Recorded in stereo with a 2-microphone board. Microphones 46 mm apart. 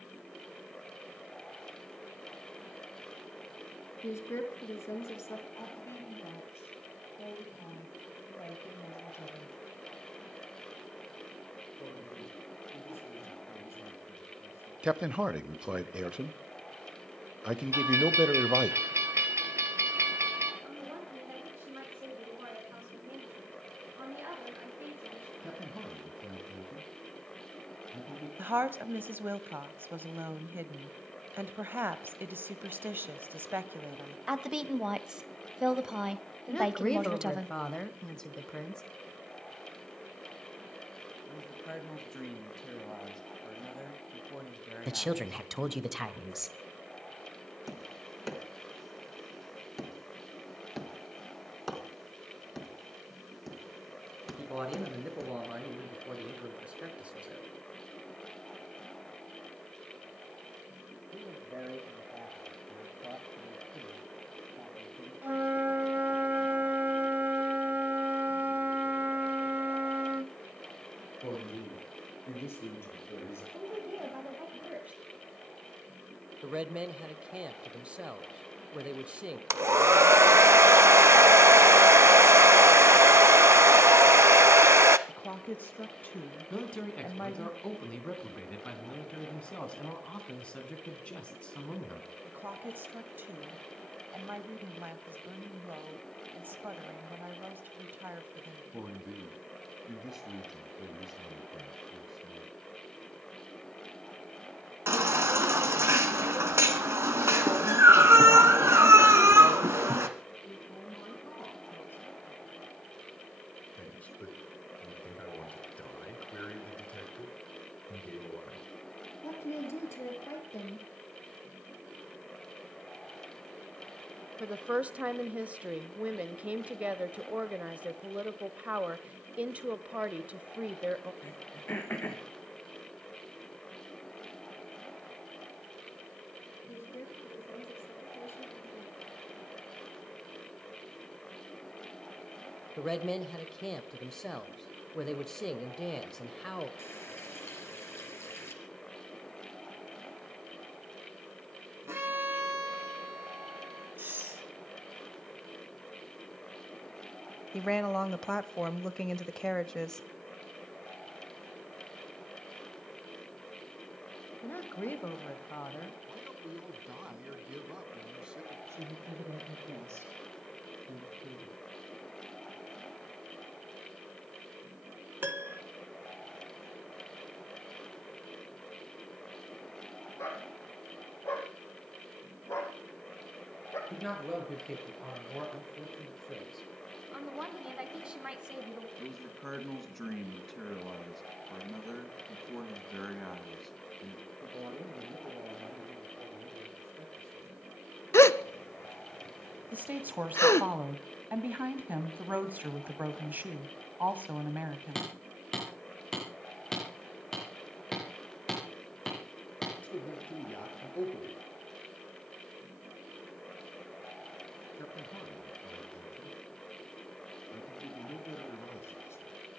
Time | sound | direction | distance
4.0 | a woman speaking | 75° left (ahead or behind) | 3.5 m
5.5 | a woman speaking | 70° left (ahead or behind) | 6.5 m
11.8 | a man speaking | 80° left | 9 m
14.8 | a man speaking | 20° right (ahead or behind) | 0.9 m
17.7 | a bell | 85° right | 1.6 m
20.6 | a woman speaking | 65° right (ahead or behind) | 3.5 m
25.4 | a man speaking | 15° right (ahead or behind) | 3.5 m
28.4 | a woman speaking | 50° right (ahead or behind) | 1.3 m
34.3 | a woman speaking | 15° right (ahead or behind) | 1.3 m
36.5 | a woman speaking | 15° left (ahead or behind) | 1.5 m
41.3 | a man speaking | 10° left (ahead or behind) | 1.9 m
44.9 | a woman speaking | 5° right (ahead or behind) | 1.3 m
47.7 | tapping | centre (ahead or behind) | 3 m
54.4 | a man speaking | 25° right (ahead or behind) | 4 m
61.1 | a man speaking | 30° right (ahead or behind) | 2 m
65.2 | a flute | 40° right (ahead or behind) | 0.5 m
71.2 | a man speaking | 65° left (ahead or behind) | 7.5 m
73.5 | a woman speaking | 30° right (ahead or behind) | 7 m
76.4 | a man speaking | 25° right (ahead or behind) | 1.1 m
79.5 | a hair dryer | 85° right | 0.7 m
85.1 | a woman speaking | 40° left (ahead or behind) | 1.2 m
86.5 | a man speaking | 25° left (ahead or behind) | 3.5 m
92.3 | a woman speaking | 45° right (ahead or behind) | 1.6 m
98.7 | a man speaking | 5° right (ahead or behind) | 2 m
104.9 | a baby crying | 70° right (ahead or behind) | 2 m
110.5 | a man speaking | 60° left (ahead or behind) | 5 m
113.8 | a man speaking | 30° left (ahead or behind) | 4 m
119.2 | a woman speaking | 70° left (ahead or behind) | 5.5 m
124.4 | a woman speaking | 30° right (ahead or behind) | 1.1 m
131.2 | throat clearing | 50° left (ahead or behind) | 4.5 m
136.7 | a woman speaking | 65° left (ahead or behind) | 5 m
142.8 | a man speaking | 10° left (ahead or behind) | 1.4 m
146.8 | a running tap | 70° left (ahead or behind) | 3.5 m
151.9 | a violin | 70° right (ahead or behind) | 5.5 m
154.0 | breathing | 50° right (ahead or behind) | 2.5 m
157.5 | a woman speaking | 15° left (ahead or behind) | 1.1 m
164.4 | a woman speaking | 45° left (ahead or behind) | 1.8 m
166.1 | a man speaking | 20° right (ahead or behind) | 2.5 m
168.7 | a woman speaking | 80° right | 9 m
175.2 | a piano | 50° right (ahead or behind) | 1.6 m
180.2 | a dog barking | 75° left (ahead or behind) | 5 m
183.9 | a man speaking | centre (ahead or behind) | 7.5 m
187.1 | a woman speaking | 20° right (ahead or behind) | 2.5 m
189.0 | a man speaking | 5° left (ahead or behind) | 3 m
194.4 | a man speaking | 80° right | 4.5 m
198.1 | a gasp | 80° left | 0.5 m
199.7 | a woman speaking | 40° right (ahead or behind) | 2 m
204.9 | hammering | 10° left (ahead or behind) | 7.5 m
209.8 | a man speaking | 30° left (ahead or behind) | 6 m
214.8 | a man speaking | 70° left (ahead or behind) | 3.5 m